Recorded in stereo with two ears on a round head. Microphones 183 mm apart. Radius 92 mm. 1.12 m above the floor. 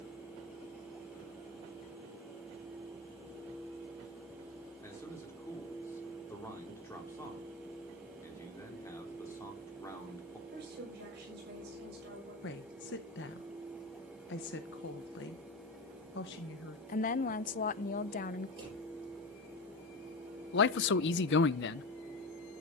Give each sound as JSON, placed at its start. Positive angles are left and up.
{"t": 4.8, "sound": "a man speaking", "side_deg": 15, "distance_m": 3.5}
{"t": 10.5, "sound": "a woman speaking", "side_deg": -50, "distance_m": 7.0}
{"t": 12.4, "sound": "a woman speaking", "side_deg": 55, "distance_m": 1.0}
{"t": 16.9, "sound": "a woman speaking", "side_deg": 40, "distance_m": 0.5}
{"t": 18.6, "sound": "a drawer", "side_deg": -20, "distance_m": 9.5}
{"t": 20.5, "sound": "a man speaking", "side_deg": 55, "distance_m": 0.5}